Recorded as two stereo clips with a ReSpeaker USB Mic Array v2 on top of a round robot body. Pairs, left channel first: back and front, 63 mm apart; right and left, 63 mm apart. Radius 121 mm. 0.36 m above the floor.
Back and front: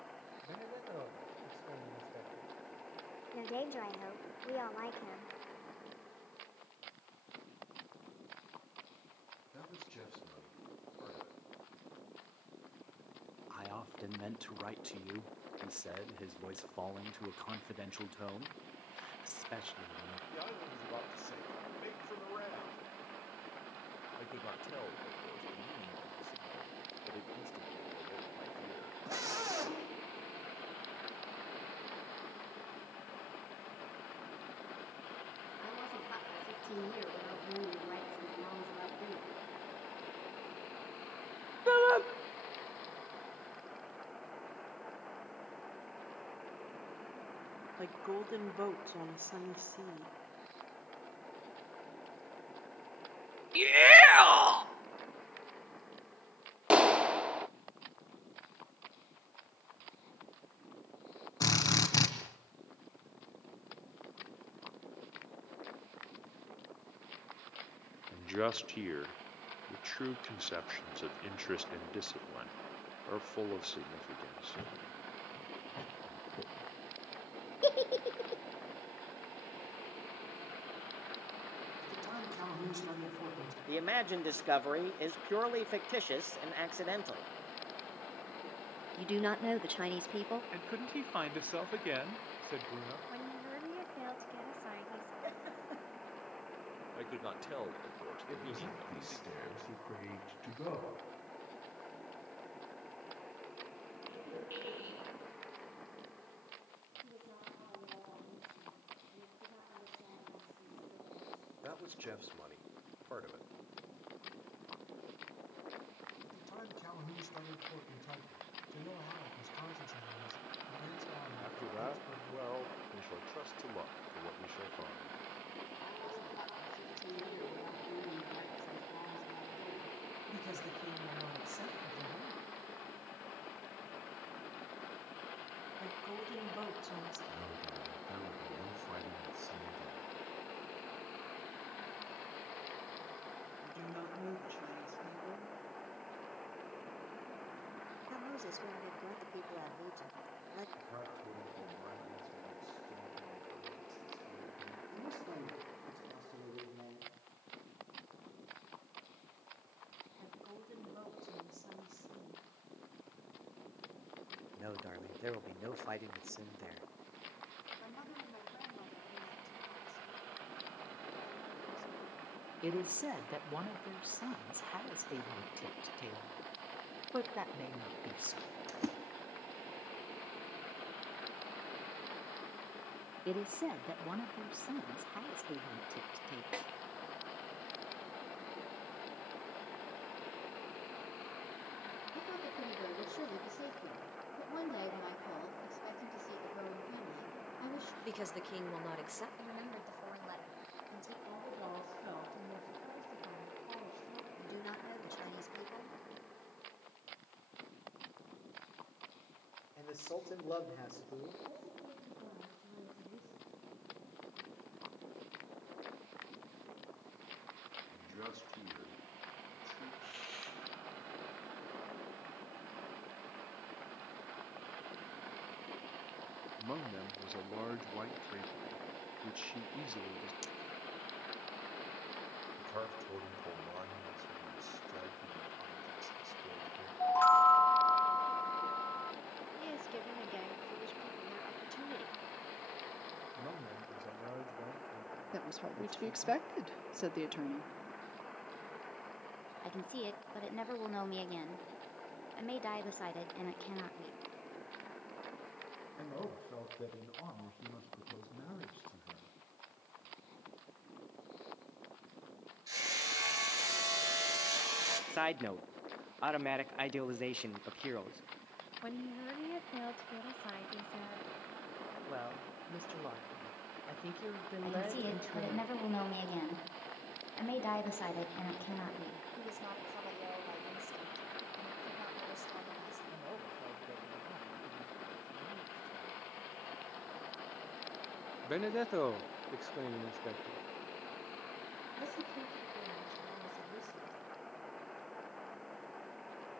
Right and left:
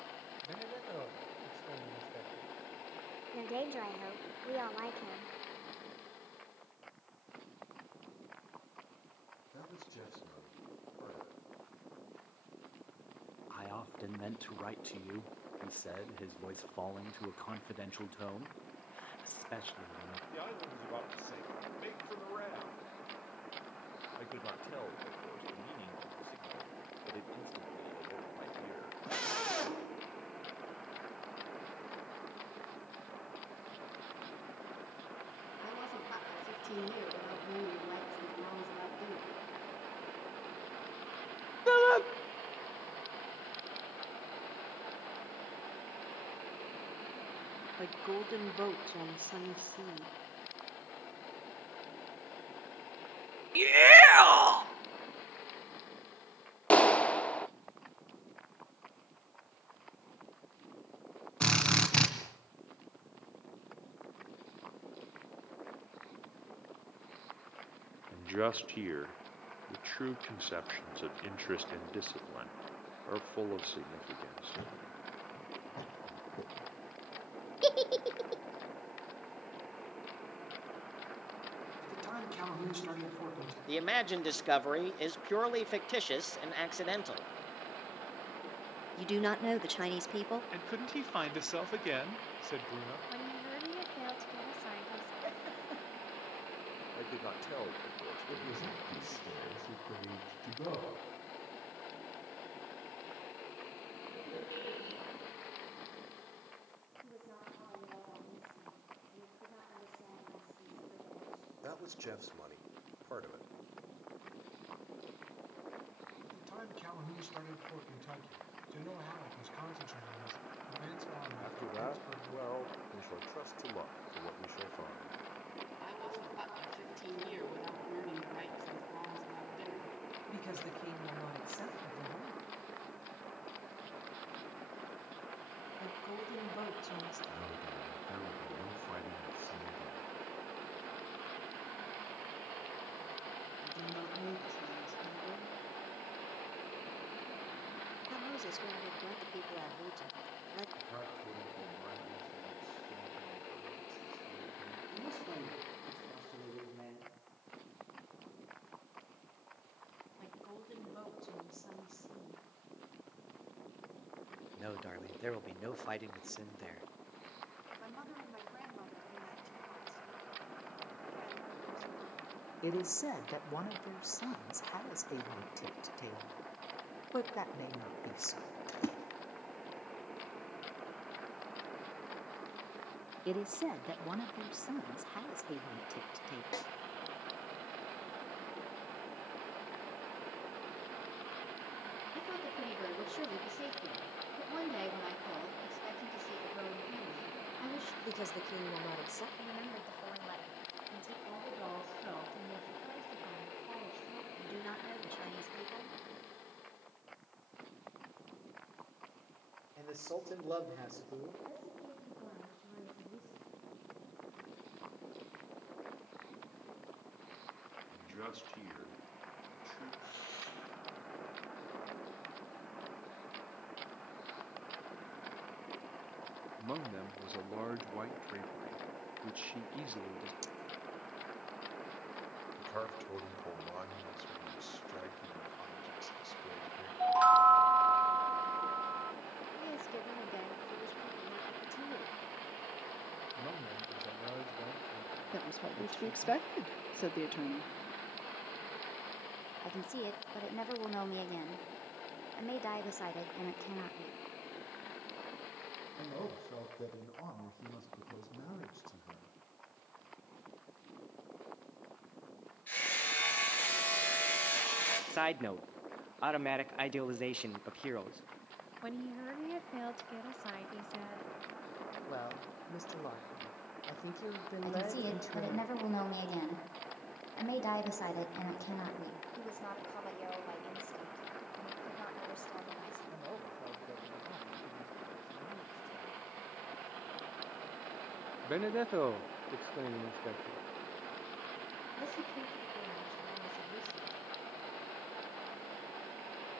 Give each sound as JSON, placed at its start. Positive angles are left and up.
{"t": 0.4, "sound": "a man speaking", "azimuth_deg": 0, "distance_m": 4.0}
{"t": 3.3, "sound": "a woman speaking", "azimuth_deg": 140, "distance_m": 2.0}
{"t": 9.5, "sound": "a man speaking", "azimuth_deg": -105, "distance_m": 4.0}
{"t": 13.5, "sound": "a man speaking", "azimuth_deg": -55, "distance_m": 1.4}
{"t": 20.3, "sound": "a man speaking", "azimuth_deg": -145, "distance_m": 3.0}
{"t": 24.2, "sound": "a man speaking", "azimuth_deg": -145, "distance_m": 1.7}
{"t": 29.1, "sound": "a scream", "azimuth_deg": -20, "distance_m": 4.0}
{"t": 35.6, "sound": "a woman speaking", "azimuth_deg": -125, "distance_m": 7.0}
{"t": 41.7, "sound": "a shout", "azimuth_deg": -25, "distance_m": 1.0}
{"t": 47.8, "sound": "a woman speaking", "azimuth_deg": 35, "distance_m": 1.7}
{"t": 53.5, "sound": "a shout", "azimuth_deg": 55, "distance_m": 1.3}
{"t": 56.7, "sound": "a clap", "azimuth_deg": -50, "distance_m": 0.7}
{"t": 61.4, "sound": "a drill", "azimuth_deg": -165, "distance_m": 3.0}
{"t": 68.1, "sound": "a man speaking", "azimuth_deg": 65, "distance_m": 1.3}
{"t": 74.5, "sound": "a thud", "azimuth_deg": -115, "distance_m": 3.5}
{"t": 77.6, "sound": "a giggle", "azimuth_deg": 170, "distance_m": 1.1}
{"t": 81.8, "sound": "a man speaking", "azimuth_deg": 10, "distance_m": 6.0}
{"t": 83.7, "sound": "a man speaking", "azimuth_deg": -5, "distance_m": 1.1}
{"t": 89.0, "sound": "a woman speaking", "azimuth_deg": 15, "distance_m": 1.0}
{"t": 90.5, "sound": "a man speaking", "azimuth_deg": 20, "distance_m": 1.2}
{"t": 93.1, "sound": "a woman speaking", "azimuth_deg": -20, "distance_m": 1.3}
{"t": 95.2, "sound": "a giggle", "azimuth_deg": 40, "distance_m": 2.5}
{"t": 97.0, "sound": "a man speaking", "azimuth_deg": -80, "distance_m": 1.7}
{"t": 98.3, "sound": "a man speaking", "azimuth_deg": -95, "distance_m": 8.0}
{"t": 104.0, "sound": "a squeak", "azimuth_deg": -50, "distance_m": 9.0}
{"t": 107.0, "sound": "a woman speaking", "azimuth_deg": 5, "distance_m": 8.5}
{"t": 111.6, "sound": "a man speaking", "azimuth_deg": 55, "distance_m": 2.0}
{"t": 116.2, "sound": "a man speaking", "azimuth_deg": 170, "distance_m": 4.5}
{"t": 121.4, "sound": "a man speaking", "azimuth_deg": -65, "distance_m": 1.4}
{"t": 125.8, "sound": "a woman speaking", "azimuth_deg": 180, "distance_m": 8.5}
{"t": 130.3, "sound": "a woman speaking", "azimuth_deg": -25, "distance_m": 3.5}
{"t": 135.8, "sound": "a woman speaking", "azimuth_deg": -85, "distance_m": 4.5}
{"t": 137.3, "sound": "a man speaking", "azimuth_deg": 30, "distance_m": 4.0}
{"t": 143.6, "sound": "a woman speaking", "azimuth_deg": -50, "distance_m": 7.0}
{"t": 148.1, "sound": "a woman speaking", "azimuth_deg": 10, "distance_m": 1.6}
{"t": 150.8, "sound": "a man speaking", "azimuth_deg": -10, "distance_m": 5.0}
{"t": 154.9, "sound": "a man speaking", "azimuth_deg": 5, "distance_m": 9.0}
{"t": 160.2, "sound": "a woman speaking", "azimuth_deg": -10, "distance_m": 4.5}
{"t": 164.6, "sound": "a man speaking", "azimuth_deg": -10, "distance_m": 1.1}
{"t": 167.8, "sound": "a woman speaking", "azimuth_deg": 175, "distance_m": 4.5}
{"t": 172.6, "sound": "a woman speaking", "azimuth_deg": -60, "distance_m": 1.5}
{"t": 178.7, "sound": "a splash", "azimuth_deg": -40, "distance_m": 2.5}
{"t": 183.2, "sound": "a woman speaking", "azimuth_deg": 35, "distance_m": 0.9}
{"t": 186.5, "sound": "a snare drum", "azimuth_deg": -75, "distance_m": 0.8}
{"t": 192.1, "sound": "a woman speaking", "azimuth_deg": 180, "distance_m": 5.5}
{"t": 198.0, "sound": "a woman speaking", "azimuth_deg": -90, "distance_m": 1.8}
{"t": 199.4, "sound": "a woman speaking", "azimuth_deg": -35, "distance_m": 3.5}
{"t": 201.2, "sound": "a woman speaking", "azimuth_deg": -10, "distance_m": 7.5}
{"t": 204.4, "sound": "a woman speaking", "azimuth_deg": -155, "distance_m": 4.5}
{"t": 209.8, "sound": "a man speaking", "azimuth_deg": 145, "distance_m": 2.5}
{"t": 211.4, "sound": "a woman speaking", "azimuth_deg": -10, "distance_m": 9.0}
{"t": 217.9, "sound": "a man speaking", "azimuth_deg": 10, "distance_m": 4.0}
{"t": 220.0, "sound": "a hiss", "azimuth_deg": -95, "distance_m": 9.0}
{"t": 226.6, "sound": "a man speaking", "azimuth_deg": 45, "distance_m": 1.0}
{"t": 230.4, "sound": "cutlery clinking", "azimuth_deg": 85, "distance_m": 0.9}
{"t": 232.6, "sound": "a man speaking", "azimuth_deg": -5, "distance_m": 2.5}
{"t": 237.0, "sound": "a chime", "azimuth_deg": 145, "distance_m": 1.1}
{"t": 239.6, "sound": "a woman speaking", "azimuth_deg": -105, "distance_m": 1.4}
{"t": 243.4, "sound": "a man speaking", "azimuth_deg": 0, "distance_m": 1.8}
{"t": 245.3, "sound": "a woman speaking", "azimuth_deg": -60, "distance_m": 1.1}
{"t": 249.6, "sound": "a woman speaking", "azimuth_deg": -120, "distance_m": 1.5}
{"t": 256.0, "sound": "a man speaking", "azimuth_deg": -115, "distance_m": 5.0}
{"t": 262.7, "sound": "hammering", "azimuth_deg": -30, "distance_m": 4.5}
{"t": 265.1, "sound": "a man speaking", "azimuth_deg": 40, "distance_m": 1.1}
{"t": 268.8, "sound": "a woman speaking", "azimuth_deg": 160, "distance_m": 1.0}
{"t": 272.1, "sound": "a woman speaking", "azimuth_deg": -65, "distance_m": 2.0}
{"t": 274.6, "sound": "a woman speaking", "azimuth_deg": -130, "distance_m": 4.5}
{"t": 279.4, "sound": "a woman speaking", "azimuth_deg": -20, "distance_m": 3.5}
{"t": 283.1, "sound": "a man speaking", "azimuth_deg": 15, "distance_m": 3.0}
{"t": 288.4, "sound": "a man speaking", "azimuth_deg": 85, "distance_m": 0.9}
{"t": 292.0, "sound": "a woman speaking", "azimuth_deg": -15, "distance_m": 6.5}